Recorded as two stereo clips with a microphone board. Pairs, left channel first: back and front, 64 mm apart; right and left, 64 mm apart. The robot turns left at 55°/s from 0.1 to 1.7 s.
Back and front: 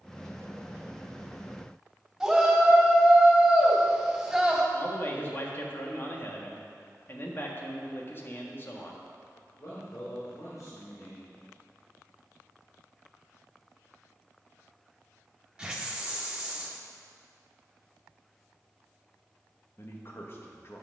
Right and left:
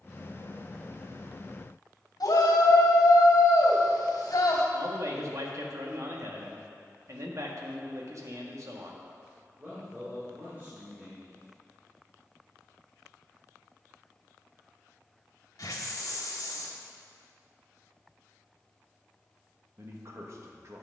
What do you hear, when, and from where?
2.2 s a shout: 85° right, 3 m
4.7 s a man speaking: 125° left, 1.7 m
9.6 s a man speaking: 150° left, 3 m
15.6 s a hiss: 75° right, 1.5 m
19.8 s a man speaking: 130° left, 1.7 m